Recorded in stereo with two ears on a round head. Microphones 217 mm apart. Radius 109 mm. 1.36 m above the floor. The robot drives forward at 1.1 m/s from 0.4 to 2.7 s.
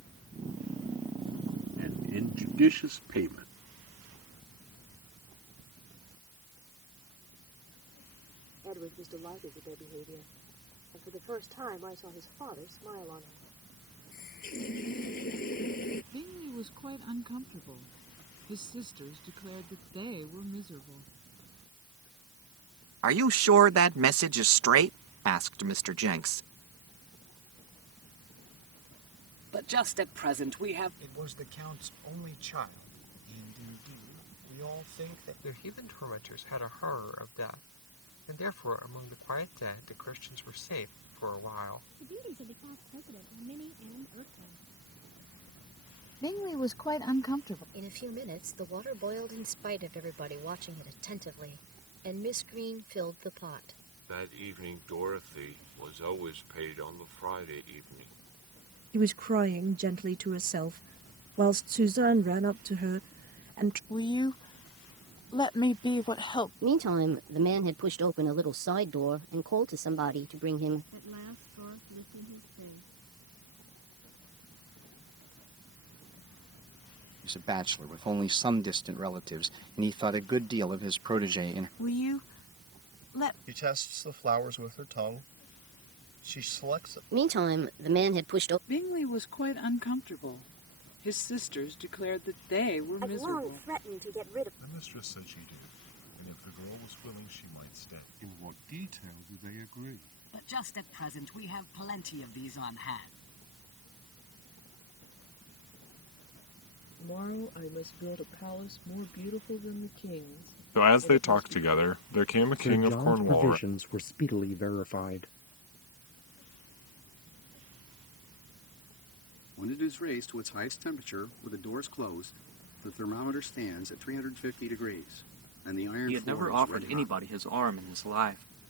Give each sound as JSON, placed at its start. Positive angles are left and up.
{"t": 1.8, "sound": "a man speaking", "side_deg": -45}
{"t": 8.6, "sound": "a woman speaking", "side_deg": -15}
{"t": 14.1, "sound": "a running tap", "side_deg": 35}
{"t": 16.1, "sound": "a woman speaking", "side_deg": -20}
{"t": 23.0, "sound": "a man speaking", "side_deg": -65}
{"t": 29.5, "sound": "a man speaking", "side_deg": -50}
{"t": 31.0, "sound": "a man speaking", "side_deg": -60}
{"t": 35.4, "sound": "a man speaking", "side_deg": 70}
{"t": 42.0, "sound": "a woman speaking", "side_deg": -25}
{"t": 46.2, "sound": "a woman speaking", "side_deg": 15}
{"t": 47.7, "sound": "a woman speaking", "side_deg": -40}
{"t": 54.1, "sound": "a man speaking", "side_deg": -65}
{"t": 58.9, "sound": "a woman speaking", "side_deg": -35}
{"t": 63.9, "sound": "a woman speaking", "side_deg": 20}
{"t": 66.6, "sound": "a woman speaking", "side_deg": -60}
{"t": 70.9, "sound": "a woman speaking", "side_deg": -80}
{"t": 77.2, "sound": "a man speaking", "side_deg": -20}
{"t": 81.8, "sound": "a woman speaking", "side_deg": 70}
{"t": 83.5, "sound": "a man speaking", "side_deg": -35}
{"t": 87.1, "sound": "a woman speaking", "side_deg": -45}
{"t": 88.7, "sound": "a woman speaking", "side_deg": 50}
{"t": 93.0, "sound": "a woman speaking", "side_deg": -10}
{"t": 94.6, "sound": "a man speaking", "side_deg": 80}
{"t": 98.2, "sound": "a man speaking", "side_deg": -35}
{"t": 100.3, "sound": "a man speaking", "side_deg": 55}
{"t": 107.0, "sound": "a woman speaking", "side_deg": 40}
{"t": 110.8, "sound": "a man speaking", "side_deg": 75}
{"t": 112.6, "sound": "a man speaking", "side_deg": 35}
{"t": 119.6, "sound": "a man speaking", "side_deg": 55}
{"t": 126.1, "sound": "a man speaking", "side_deg": -70}